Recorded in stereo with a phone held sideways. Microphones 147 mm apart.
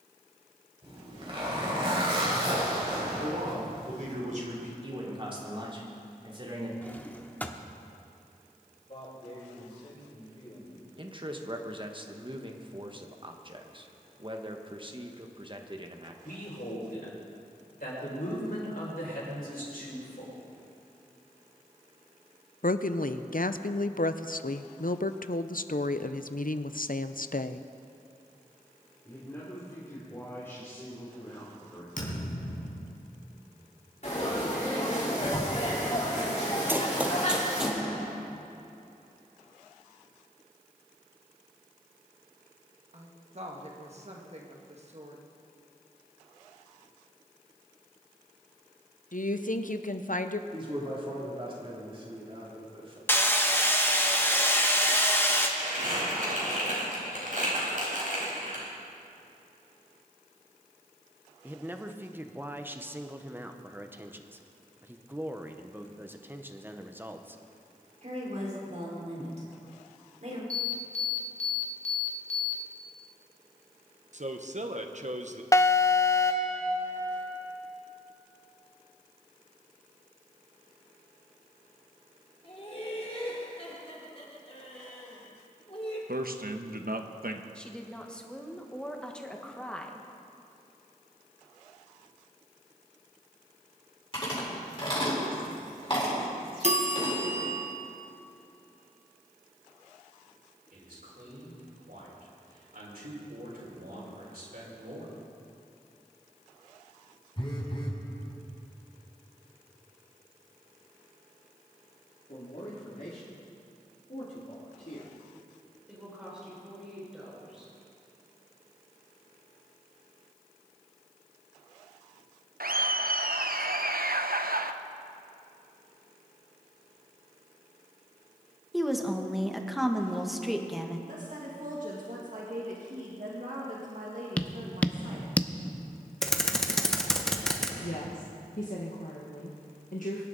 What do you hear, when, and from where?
0.8 s a zipper: 35° right (ahead or behind), 5.5 m
3.2 s a man speaking: 60° right (ahead or behind), 3.5 m
4.8 s a man speaking: 35° right (ahead or behind), 3.5 m
6.8 s a drawer: 10° left (ahead or behind), 0.9 m
8.7 s a man speaking: 45° left (ahead or behind), 5.5 m
11.0 s a man speaking: 35° right (ahead or behind), 1.2 m
16.2 s a man speaking: 85° left, 5.5 m
22.6 s a woman speaking: 70° left (ahead or behind), 0.6 m
29.1 s a man speaking: 20° left (ahead or behind), 3 m
32.0 s a thud: 75° left (ahead or behind), 3.5 m
34.0 s frying: 50° left (ahead or behind), 4 m
36.7 s running footsteps: 15° right (ahead or behind), 1.6 m; by 37.8 s centre (ahead or behind), 2 m
42.9 s a woman speaking: 45° right (ahead or behind), 1.4 m
49.1 s a woman speaking: 65° left (ahead or behind), 0.7 m
50.5 s a man speaking: 35° right (ahead or behind), 3 m
53.1 s hammering: 15° left (ahead or behind), 1.2 m
55.6 s crumpling: 65° right (ahead or behind), 4.5 m
61.4 s a man speaking: 15° right (ahead or behind), 0.9 m
68.0 s a woman speaking: 50° right (ahead or behind), 4 m
70.5 s an alarm: 5° left (ahead or behind), 2 m
74.1 s a man speaking: 55° right (ahead or behind), 1.0 m
75.5 s an alarm: 25° left (ahead or behind), 0.9 m
82.4 s laughter: 40° left (ahead or behind), 3 m
86.1 s a man speaking: 80° right, 1.0 m
87.5 s a woman speaking: 5° left (ahead or behind), 1.4 m
94.1 s chewing: 35° left (ahead or behind), 4.5 m
96.6 s a bell: 50° right (ahead or behind), 3 m
100.7 s a man speaking: 85° right, 5 m
107.4 s a phone buzzing: 35° left (ahead or behind), 3 m
112.3 s a man speaking: 55° left (ahead or behind), 2.5 m
115.9 s a woman speaking: 5° right (ahead or behind), 5.5 m
122.6 s laughter: 80° right, 0.8 m
128.7 s a woman speaking: centre (ahead or behind), 1.3 m
131.1 s a woman speaking: 60° right (ahead or behind), 1.9 m
134.4 s tapping: 10° left (ahead or behind), 0.6 m
136.2 s typing on a keyboard: 5° left (ahead or behind), 1.0 m
137.8 s a woman speaking: 65° left (ahead or behind), 1.4 m